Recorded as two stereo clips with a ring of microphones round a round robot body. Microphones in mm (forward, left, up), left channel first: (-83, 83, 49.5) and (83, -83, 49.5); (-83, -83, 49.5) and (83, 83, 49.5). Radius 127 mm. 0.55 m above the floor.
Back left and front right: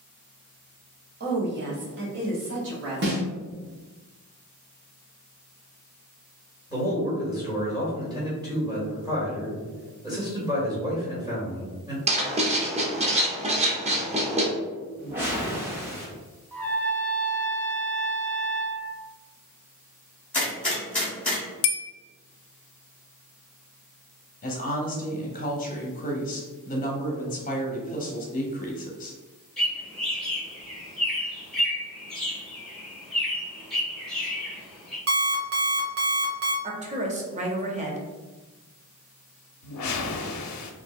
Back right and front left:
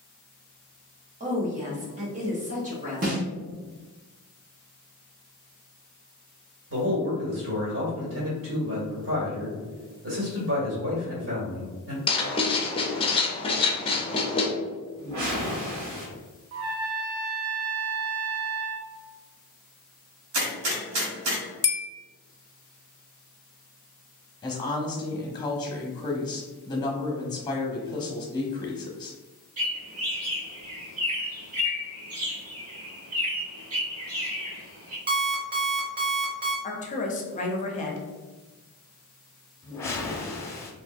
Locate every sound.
1.2 s a woman speaking: 10° right, 1.0 m; by 3.2 s 15° right, 2 m
3.0 s a snare drum: 5° right, 1.3 m
6.7 s a man speaking: 30° left, 1.7 m
12.1 s writing: 85° right, 0.8 m
15.0 s a whoosh: 35° left, 1.1 m
16.5 s a trumpet: 55° left, 0.6 m
20.3 s a gunshot: 50° left, 1.4 m
21.6 s a bell: 150° left, 0.6 m
24.4 s a woman speaking: 160° left, 1.0 m
29.6 s a bird: 50° left, 1.1 m
35.1 s an alarm clock: 10° right, 1.1 m
36.6 s a woman speaking: 90° right, 0.8 m
39.6 s a whoosh: 145° left, 0.5 m